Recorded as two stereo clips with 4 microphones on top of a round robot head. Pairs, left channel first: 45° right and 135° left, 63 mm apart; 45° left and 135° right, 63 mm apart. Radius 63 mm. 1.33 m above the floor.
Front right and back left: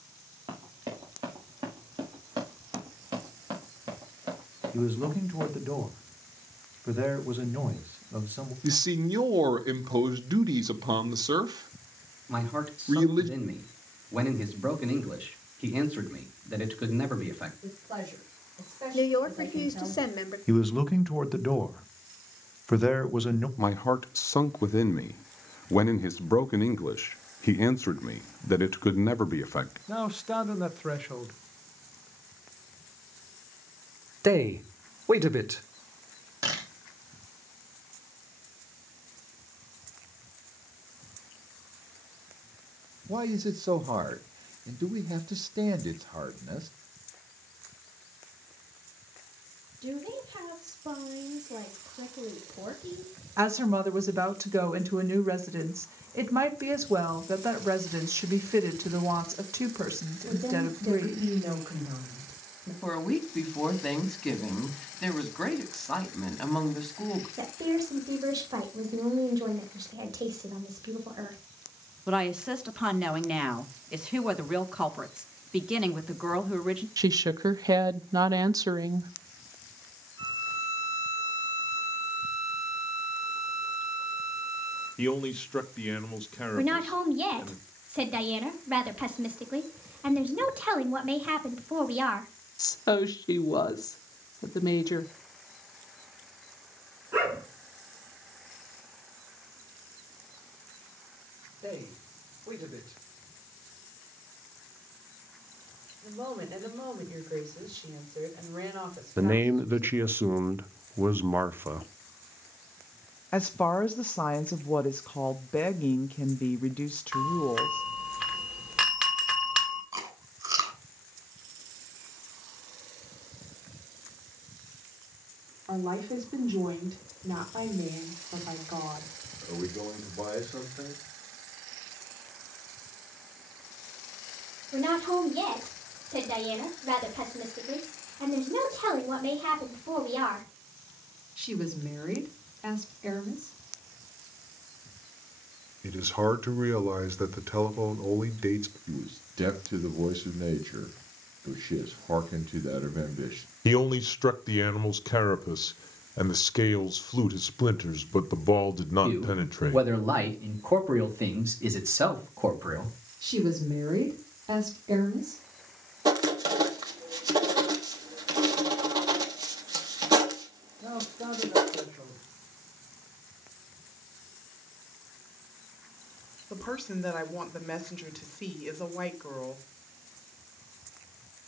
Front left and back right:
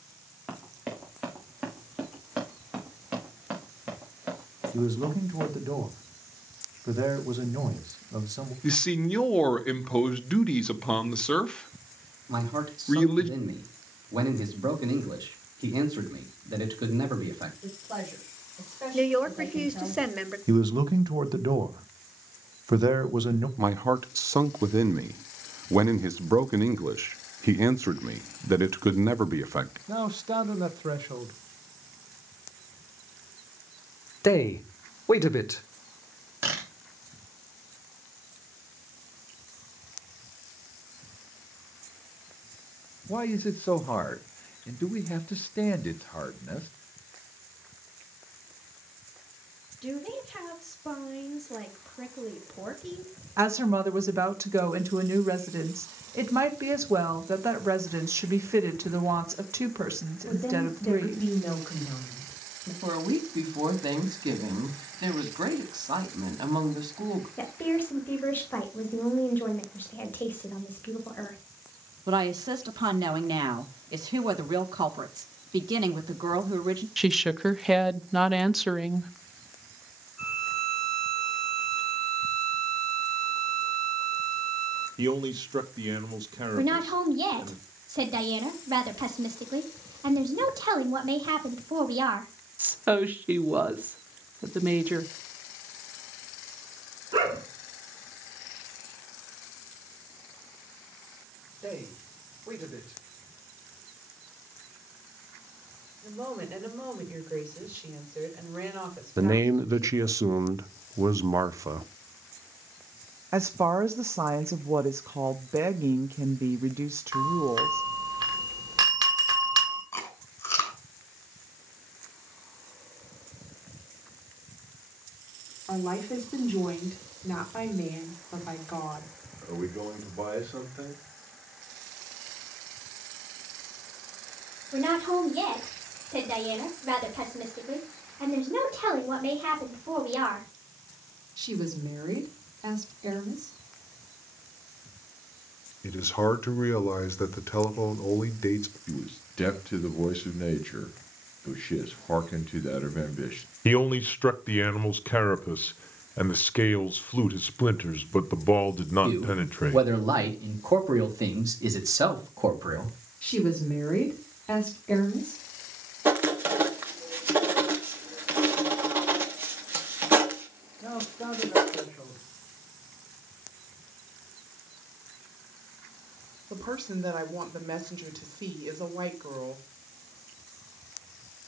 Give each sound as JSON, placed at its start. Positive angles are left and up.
{"t": 0.5, "sound": "running footsteps", "azimuth_deg": 135, "distance_m": 4.0}
{"t": 4.7, "sound": "a man speaking", "azimuth_deg": -165, "distance_m": 2.0}
{"t": 8.6, "sound": "a man speaking", "azimuth_deg": 120, "distance_m": 1.0}
{"t": 12.3, "sound": "a man speaking", "azimuth_deg": -155, "distance_m": 2.5}
{"t": 17.6, "sound": "a woman speaking", "azimuth_deg": 155, "distance_m": 5.5}
{"t": 18.9, "sound": "a woman speaking", "azimuth_deg": -60, "distance_m": 1.1}
{"t": 20.5, "sound": "a man speaking", "azimuth_deg": -130, "distance_m": 1.0}
{"t": 23.6, "sound": "a man speaking", "azimuth_deg": -90, "distance_m": 0.6}
{"t": 29.9, "sound": "a man speaking", "azimuth_deg": -140, "distance_m": 1.0}
{"t": 34.2, "sound": "a man speaking", "azimuth_deg": 90, "distance_m": 0.9}
{"t": 36.4, "sound": "a camera shutter", "azimuth_deg": 170, "distance_m": 3.5}
{"t": 43.1, "sound": "a man speaking", "azimuth_deg": 110, "distance_m": 0.8}
{"t": 49.8, "sound": "a woman speaking", "azimuth_deg": 135, "distance_m": 3.0}
{"t": 53.4, "sound": "a woman speaking", "azimuth_deg": 180, "distance_m": 1.7}
{"t": 60.3, "sound": "a woman speaking", "azimuth_deg": 105, "distance_m": 2.5}
{"t": 62.8, "sound": "a woman speaking", "azimuth_deg": -130, "distance_m": 2.5}
{"t": 67.4, "sound": "a woman speaking", "azimuth_deg": 105, "distance_m": 2.0}
{"t": 72.1, "sound": "a woman speaking", "azimuth_deg": -145, "distance_m": 1.4}
{"t": 77.0, "sound": "a woman speaking", "azimuth_deg": 135, "distance_m": 0.8}
{"t": 80.2, "sound": "a violin", "azimuth_deg": 130, "distance_m": 3.5}
{"t": 85.0, "sound": "a man speaking", "azimuth_deg": -125, "distance_m": 1.3}
{"t": 86.6, "sound": "a woman speaking", "azimuth_deg": -155, "distance_m": 2.5}
{"t": 92.6, "sound": "a woman speaking", "azimuth_deg": -70, "distance_m": 0.8}
{"t": 97.1, "sound": "a dog barking", "azimuth_deg": -165, "distance_m": 4.0}
{"t": 101.6, "sound": "a man speaking", "azimuth_deg": 150, "distance_m": 5.5}
{"t": 106.0, "sound": "a woman speaking", "azimuth_deg": 160, "distance_m": 7.5}
{"t": 109.2, "sound": "a man speaking", "azimuth_deg": -170, "distance_m": 0.7}
{"t": 113.3, "sound": "a woman speaking", "azimuth_deg": -105, "distance_m": 0.6}
{"t": 117.1, "sound": "a doorbell", "azimuth_deg": -145, "distance_m": 2.5}
{"t": 119.9, "sound": "chewing", "azimuth_deg": 100, "distance_m": 3.0}
{"t": 125.7, "sound": "a woman speaking", "azimuth_deg": 125, "distance_m": 3.0}
{"t": 129.4, "sound": "a man speaking", "azimuth_deg": 160, "distance_m": 7.0}
{"t": 134.7, "sound": "a woman speaking", "azimuth_deg": 155, "distance_m": 4.0}
{"t": 141.4, "sound": "a woman speaking", "azimuth_deg": -150, "distance_m": 3.0}
{"t": 145.8, "sound": "a man speaking", "azimuth_deg": 90, "distance_m": 1.0}
{"t": 148.9, "sound": "a man speaking", "azimuth_deg": 120, "distance_m": 1.0}
{"t": 153.7, "sound": "a man speaking", "azimuth_deg": -20, "distance_m": 0.6}
{"t": 159.0, "sound": "a man speaking", "azimuth_deg": -175, "distance_m": 2.5}
{"t": 163.2, "sound": "a woman speaking", "azimuth_deg": 115, "distance_m": 2.5}
{"t": 166.1, "sound": "writing", "azimuth_deg": 165, "distance_m": 1.3}
{"t": 170.8, "sound": "a man speaking", "azimuth_deg": 125, "distance_m": 2.5}
{"t": 176.5, "sound": "a woman speaking", "azimuth_deg": -135, "distance_m": 2.0}